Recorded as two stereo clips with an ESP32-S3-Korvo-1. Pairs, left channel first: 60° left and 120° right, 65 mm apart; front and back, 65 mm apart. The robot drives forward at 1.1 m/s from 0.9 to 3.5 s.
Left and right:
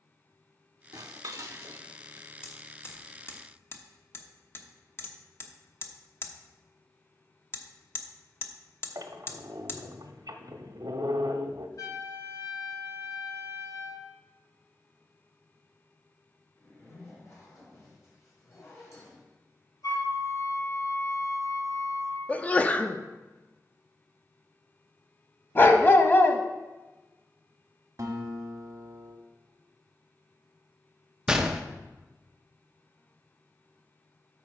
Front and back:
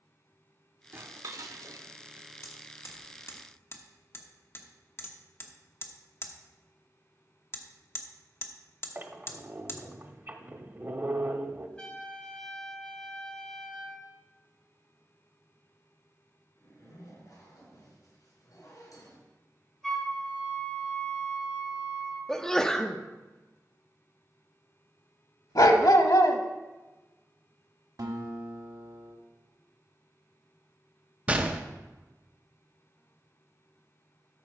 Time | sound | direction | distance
0.9 | dishes clattering | 125° right | 0.5 m
2.4 | hammering | 10° left | 1.9 m
8.9 | a squeak | 125° right | 0.9 m
11.8 | a trumpet | 75° left | 2.5 m
16.6 | a zipper | 20° left | 3.5 m
19.8 | a flute | 85° left | 2 m
22.3 | a sneeze | 65° left | 0.6 m
25.6 | a dog barking | 10° left | 0.8 m
28.0 | a guitar | 160° right | 1.5 m
31.3 | a gunshot | 175° right | 0.7 m